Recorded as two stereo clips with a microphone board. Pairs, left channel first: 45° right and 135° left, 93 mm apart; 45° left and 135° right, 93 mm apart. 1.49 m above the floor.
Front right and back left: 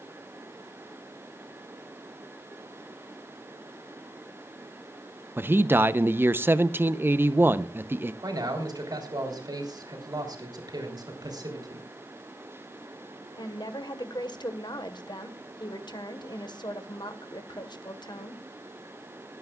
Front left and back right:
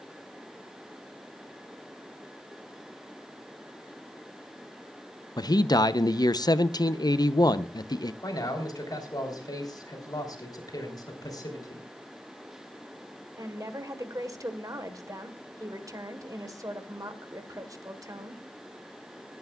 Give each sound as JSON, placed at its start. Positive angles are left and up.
{"t": 5.4, "sound": "a man speaking", "azimuth_deg": 75, "distance_m": 0.6}
{"t": 8.2, "sound": "a man speaking", "azimuth_deg": 90, "distance_m": 3.5}
{"t": 13.4, "sound": "a woman speaking", "azimuth_deg": -85, "distance_m": 1.4}